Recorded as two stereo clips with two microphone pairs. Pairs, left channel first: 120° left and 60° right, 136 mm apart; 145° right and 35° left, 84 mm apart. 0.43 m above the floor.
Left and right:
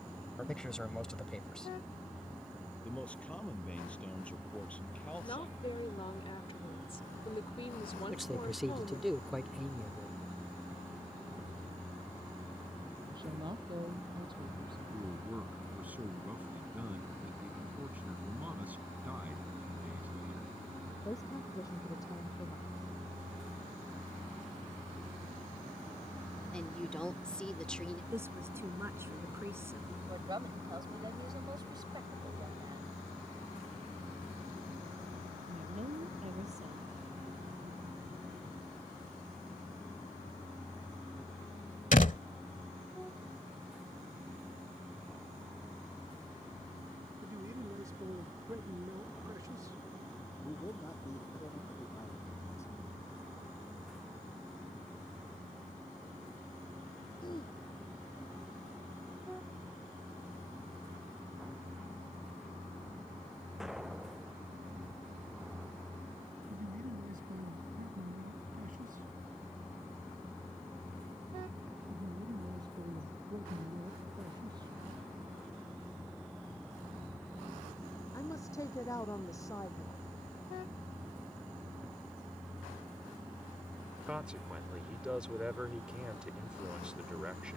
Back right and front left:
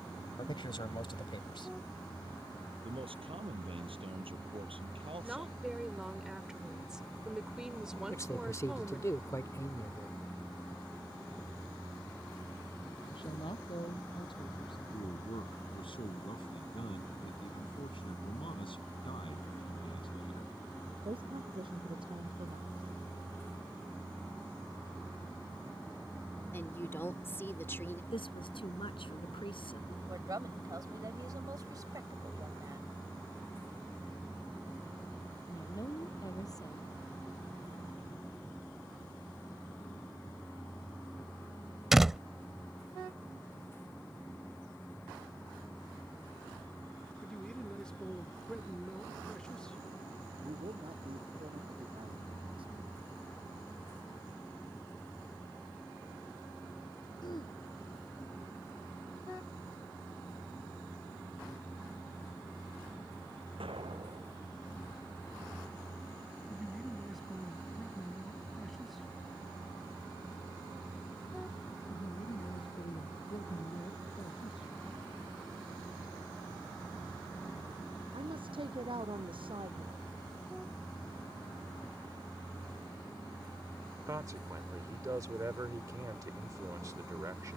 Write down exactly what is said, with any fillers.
Our pictures are in most of the papers. The most common vein stones are quartz and calcite. Not very long afterwards, when the Queen was once Which they more proceeded home, to do quite amiably. I shall not go until this poor work was so roughly done that the unfortunate Romanus died a few days later. Those composition for the time for that. And you don't see the tree? This was too much for the priest. Lord Drummond tells me that he is a most respectable young man. No one ever said. Could you eat a nice bowl of bread and milk, Precious? We would not be perfectly happy. Take it out on the sidewalk. Consequently, he does whatever he can to influence the direction.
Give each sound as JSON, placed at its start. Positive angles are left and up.
{"t": 0.4, "sound": "a man speaking", "azimuth_deg": -155}
{"t": 2.8, "sound": "a man speaking", "azimuth_deg": 40}
{"t": 5.2, "sound": "a woman speaking", "azimuth_deg": 115}
{"t": 8.1, "sound": "a man speaking", "azimuth_deg": -150}
{"t": 13.1, "sound": "a woman speaking", "azimuth_deg": -120}
{"t": 14.9, "sound": "a man speaking", "azimuth_deg": -140}
{"t": 21.1, "sound": "a woman speaking", "azimuth_deg": 55}
{"t": 26.5, "sound": "a woman speaking", "azimuth_deg": -165}
{"t": 28.1, "sound": "a woman speaking", "azimuth_deg": -130}
{"t": 30.1, "sound": "a woman speaking", "azimuth_deg": 0}
{"t": 35.5, "sound": "a woman speaking", "azimuth_deg": -100}
{"t": 41.9, "sound": "a door slam", "azimuth_deg": 120}
{"t": 47.2, "sound": "a man speaking", "azimuth_deg": -85}
{"t": 50.4, "sound": "a man speaking", "azimuth_deg": 50}
{"t": 57.2, "sound": "throat clearing", "azimuth_deg": 180}
{"t": 63.6, "sound": "an explosion", "azimuth_deg": 30}
{"t": 66.5, "sound": "a man speaking", "azimuth_deg": -55}
{"t": 71.9, "sound": "a man speaking", "azimuth_deg": -120}
{"t": 78.1, "sound": "a woman speaking", "azimuth_deg": 55}
{"t": 84.1, "sound": "a man speaking", "azimuth_deg": 20}